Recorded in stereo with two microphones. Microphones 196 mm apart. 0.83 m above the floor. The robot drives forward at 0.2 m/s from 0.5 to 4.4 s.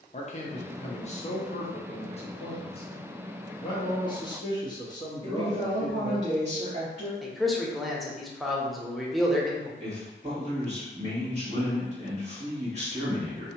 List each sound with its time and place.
0.1 s a man speaking: 35° left (ahead or behind), 0.6 m; by 6.2 s 20° left (ahead or behind), 0.9 m
5.2 s a woman speaking: 35° right (ahead or behind), 1.9 m
7.2 s a man speaking: centre (ahead or behind), 0.5 m
9.8 s a man speaking: 35° right (ahead or behind), 1.4 m